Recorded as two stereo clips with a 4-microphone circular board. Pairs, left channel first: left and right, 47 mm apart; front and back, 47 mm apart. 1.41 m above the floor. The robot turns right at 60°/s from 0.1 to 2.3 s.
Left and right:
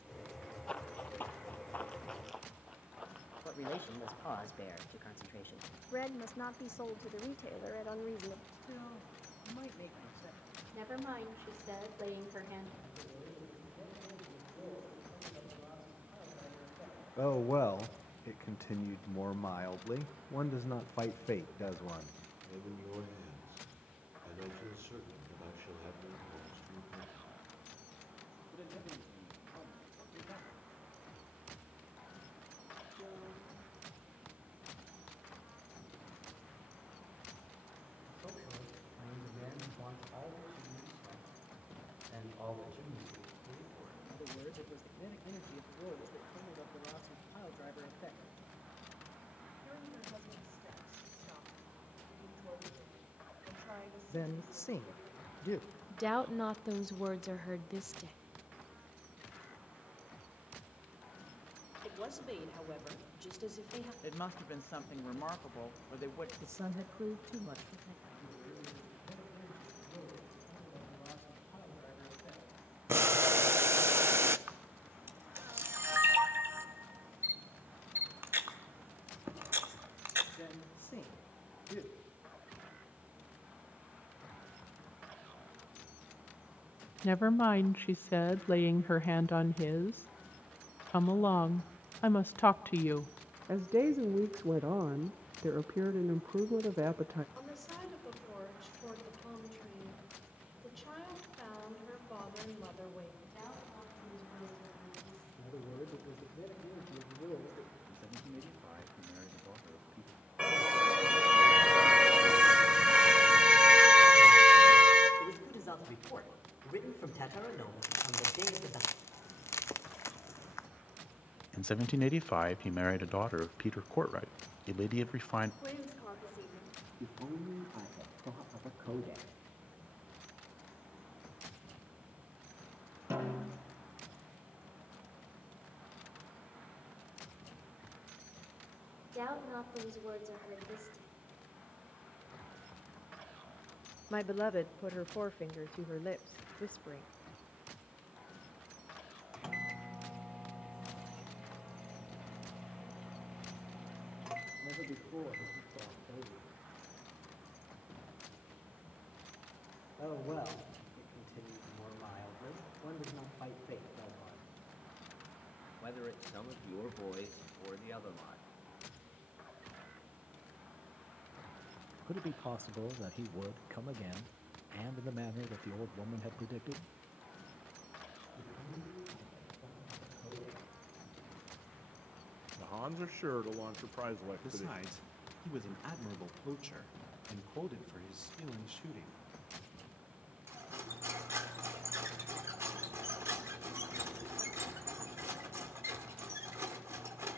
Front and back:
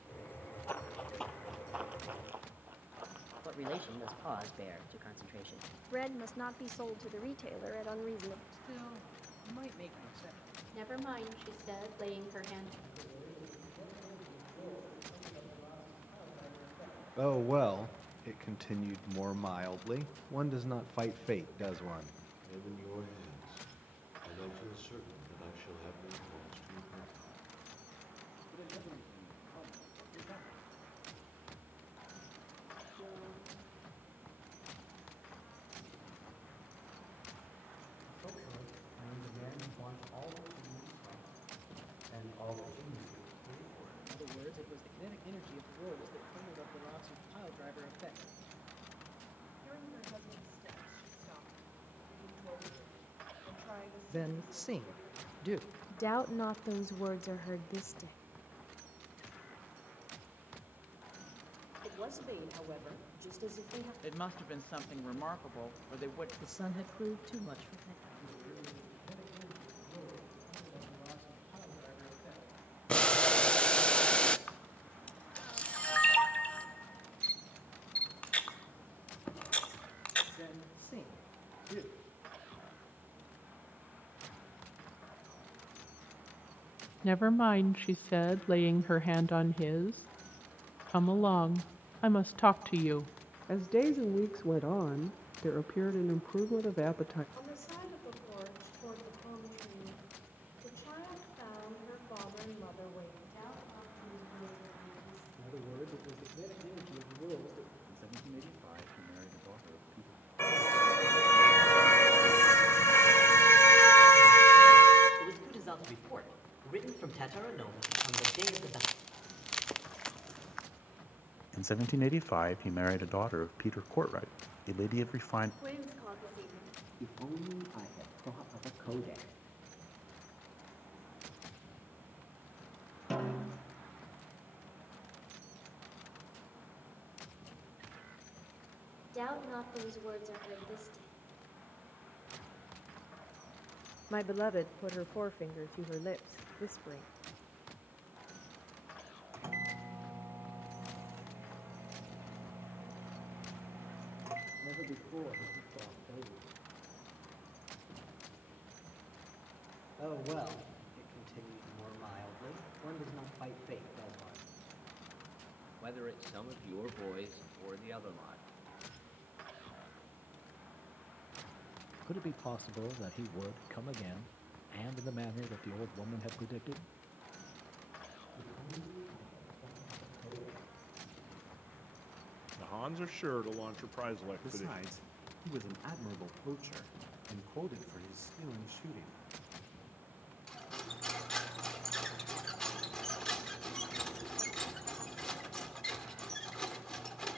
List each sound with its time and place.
0.7 s running footsteps: 20° left, 2.5 m; by 4.5 s 130° right, 3.5 m
3.5 s a man speaking: 125° left, 1.8 m
5.9 s a woman speaking: 80° left, 0.8 m
8.5 s a man speaking: 95° left, 2.5 m
10.7 s a woman speaking: 105° right, 4.5 m
12.8 s a man speaking: 5° right, 8.5 m
17.2 s a man speaking: 100° left, 1.0 m
22.4 s a man speaking: 65° right, 5 m
28.5 s a man speaking: 25° left, 3.5 m
32.9 s a woman speaking: 125° right, 3.5 m
38.1 s a man speaking: 35° right, 8 m
44.0 s a man speaking: 115° left, 2 m
49.6 s a woman speaking: 120° right, 7 m
54.1 s a man speaking: 95° left, 0.9 m
55.9 s a woman speaking: 5° right, 0.7 m
61.8 s a woman speaking: 175° right, 3 m
64.0 s a woman speaking: 60° left, 1.3 m
66.4 s a woman speaking: 100° right, 1.5 m
68.0 s a man speaking: 50° left, 9.5 m
72.9 s boiling: 65° right, 1.0 m
74.5 s a camera shutter: 60° right, 2 m
80.3 s a man speaking: 50° left, 4 m
87.0 s a woman speaking: 55° left, 0.7 m
93.5 s a woman speaking: 70° right, 0.8 m
97.3 s a woman speaking: straight ahead, 5.5 m
103.2 s a woman speaking: 20° left, 9.5 m
105.4 s a man speaking: 90° left, 4 m
107.8 s a man speaking: 145° right, 2.5 m
110.4 s a car horn: 20° right, 3.5 m
115.2 s a man speaking: 70° left, 5 m
117.8 s a crack: 75° left, 0.6 m
121.5 s a man speaking: 25° left, 0.6 m
125.6 s a woman speaking: 125° left, 3.5 m
127.0 s a man speaking: 75° right, 2.5 m
133.1 s a snare drum: 85° right, 10 m
139.1 s a woman speaking: 85° right, 5 m
144.1 s a woman speaking: 30° left, 0.6 m
149.3 s a microwave: 165° right, 1.4 m
154.6 s a man speaking: 140° right, 2.5 m
160.0 s a man speaking: 80° left, 5 m
165.8 s a man speaking: 125° left, 2.0 m
172.1 s a man speaking: 55° right, 0.8 m
178.4 s a man speaking: 10° right, 8.5 m
182.6 s a man speaking: 100° right, 0.7 m
184.4 s a man speaking: 160° right, 2 m
190.5 s cutlery clinking: 75° right, 2.5 m